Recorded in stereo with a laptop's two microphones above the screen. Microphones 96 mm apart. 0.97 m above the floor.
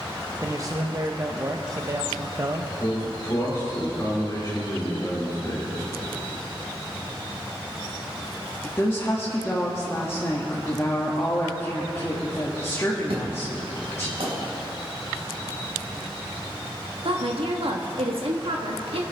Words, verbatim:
Can you surrender that work sa Bayang Sangka? Towards the accommodation of the Dharma. Those husky dogs last night could devour all our camp kit without disturbing us. But, my dear love, it is improper.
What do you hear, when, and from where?
0.4 s a man speaking: 35° right (ahead or behind), 0.5 m
2.8 s a man speaking: 45° left (ahead or behind), 3.5 m
8.6 s a woman speaking: 25° left (ahead or behind), 1.8 m
13.1 s an explosion: 80° right, 4.5 m
17.1 s a woman speaking: 75° right (ahead or behind), 1.1 m